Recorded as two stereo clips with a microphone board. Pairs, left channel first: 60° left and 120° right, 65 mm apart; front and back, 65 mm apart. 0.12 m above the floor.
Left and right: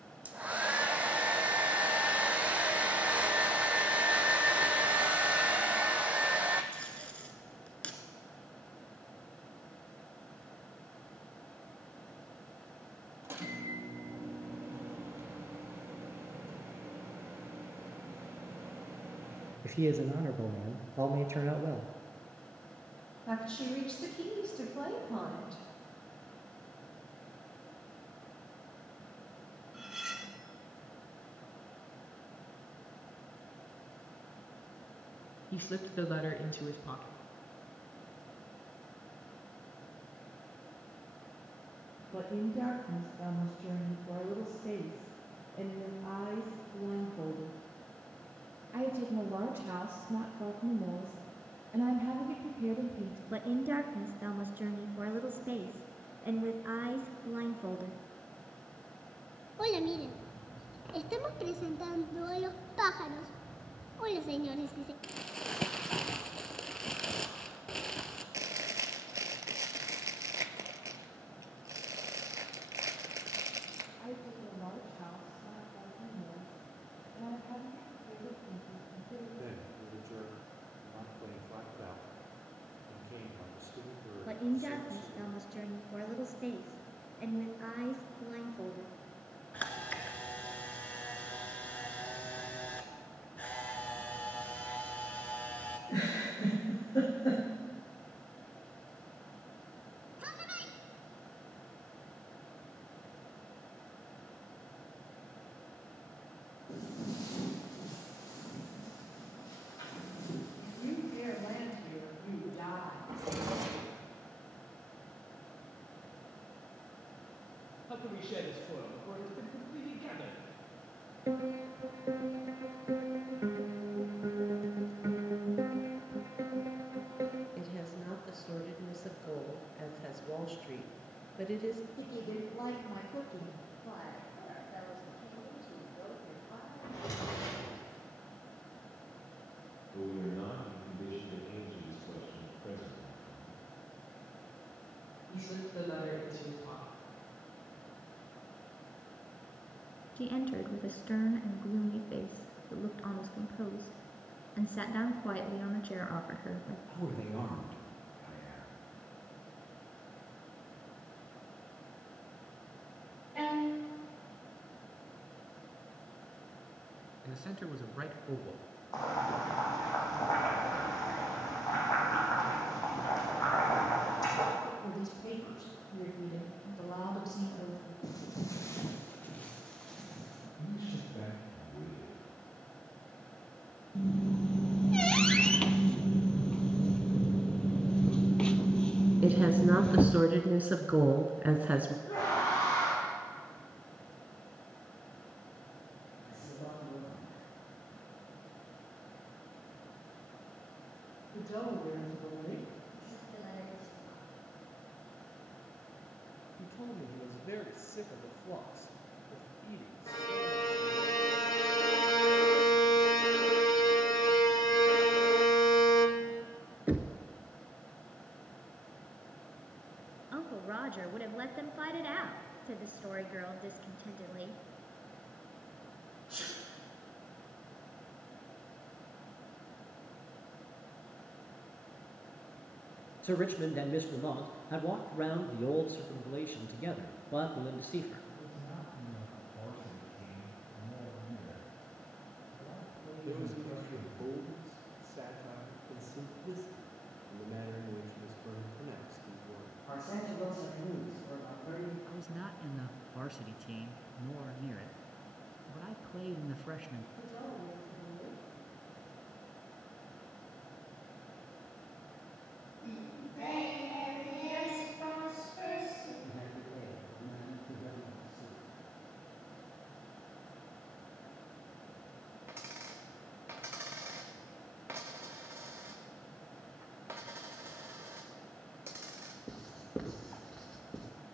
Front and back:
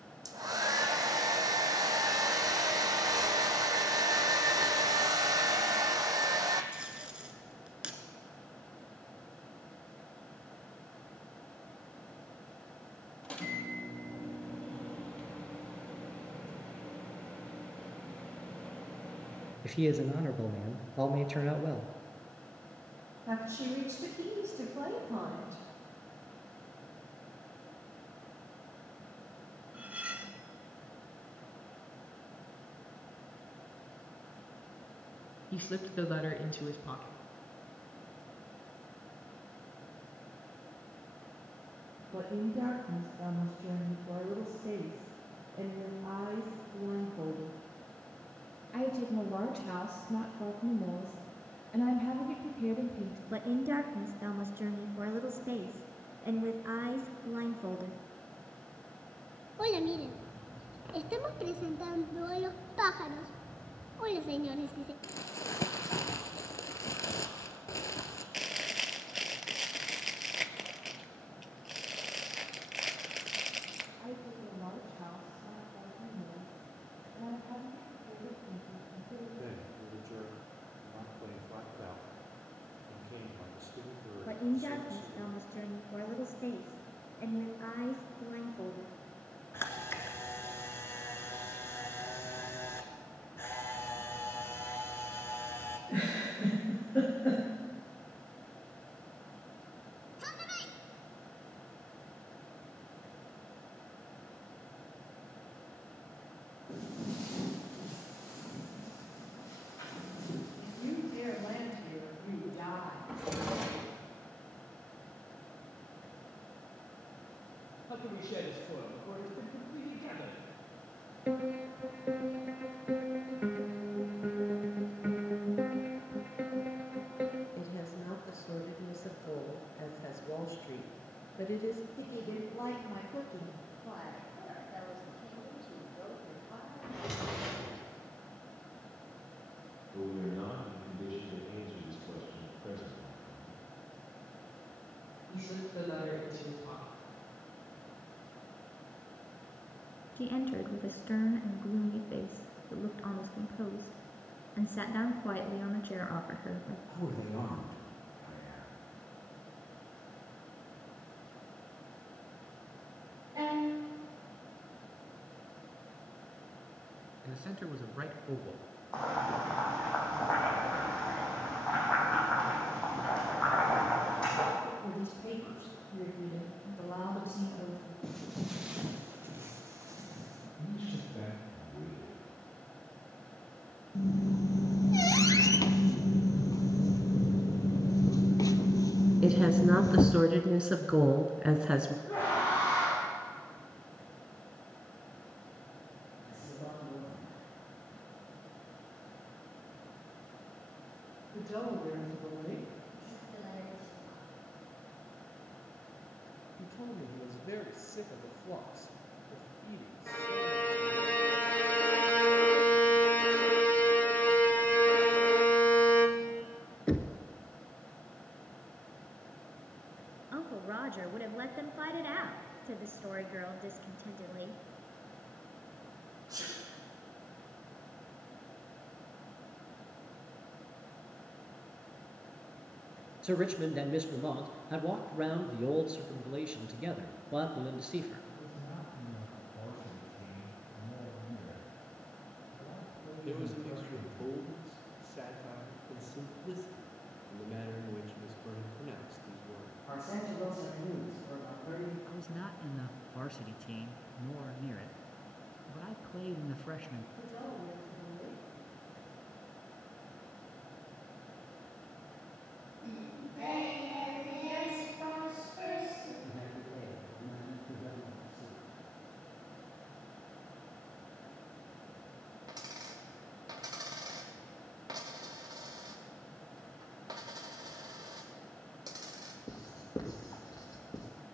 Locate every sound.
0.2 s a hair dryer: 170° left, 1.2 m
6.7 s tape being pulled: 120° left, 1.4 m
13.2 s a microwave: 70° right, 3 m
19.6 s a man speaking: 95° right, 1.6 m
23.3 s a woman speaking: 135° left, 5.5 m
29.7 s cutlery clinking: 170° left, 0.7 m
35.5 s a woman speaking: 40° left, 1.3 m
42.1 s a woman speaking: 145° left, 2.5 m
48.7 s a woman speaking: 80° right, 1.9 m
53.3 s a woman speaking: 155° right, 1.4 m
59.6 s a child speaking: straight behind, 0.6 m
65.0 s crumpling: 20° right, 1.0 m
68.3 s chewing: 90° right, 0.7 m
74.0 s a woman speaking: 130° left, 4 m
79.4 s a man speaking: 155° right, 3.5 m
84.2 s a woman speaking: 35° right, 2 m
89.5 s a camera shutter: 10° left, 1.4 m
95.9 s a giggle: 65° left, 8 m
100.2 s a woman speaking: 85° right, 1.1 m
106.7 s footsteps: 75° left, 8.5 m; by 111.6 s 20° left, 7 m
110.6 s a woman speaking: 30° left, 8.5 m
113.1 s a drawer: 100° right, 3.5 m
117.9 s a man speaking: straight ahead, 3.5 m
121.3 s a piano: 115° right, 1.0 m
127.6 s a woman speaking: 25° right, 2.5 m
132.0 s a woman speaking: 45° left, 3.5 m
133.8 s a woman speaking: 85° left, 5.5 m
136.8 s a drawer: 90° left, 5.5 m
139.9 s a man speaking: 105° left, 4 m
145.3 s a woman speaking: 30° left, 9.5 m
150.2 s a woman speaking: 15° left, 1.4 m
156.9 s a man speaking: straight ahead, 3 m
163.3 s a violin: 150° left, 5.5 m
167.2 s a man speaking: 170° right, 1.4 m
168.9 s boiling: 75° left, 6.5 m
174.6 s a woman speaking: 55° left, 4.5 m
178.0 s footsteps: 80° left, 2 m; by 180.5 s 145° left, 3.5 m
180.6 s a man speaking: 70° left, 4.5 m
183.9 s a squeak: 15° right, 0.6 m
189.2 s a woman speaking: 125° right, 1.1 m
192.1 s a scream: 60° left, 8.5 m
196.2 s a man speaking: 60° left, 4 m
201.3 s a woman speaking: 90° left, 6 m
202.9 s a woman speaking: 90° left, 7.5 m
206.6 s a man speaking: 25° left, 1.9 m
210.1 s a violin: 65° left, 1.0 m
216.9 s knocking: 65° right, 1.0 m
220.3 s a woman speaking: 165° right, 1.2 m
226.3 s a sneeze: 155° left, 4.5 m
233.2 s a man speaking: 110° left, 1.7 m
238.3 s a man speaking: 5° right, 4 m
243.2 s a man speaking: 90° right, 3 m
249.8 s a man speaking: 50° left, 6 m
252.1 s a man speaking: 55° right, 1.1 m
257.2 s a woman speaking: 40° left, 6.5 m
262.8 s singing: 110° left, 7 m
266.2 s a man speaking: 55° left, 4.5 m
272.5 s a dropped coin: 175° right, 2.5 m
279.5 s writing: 15° right, 2.5 m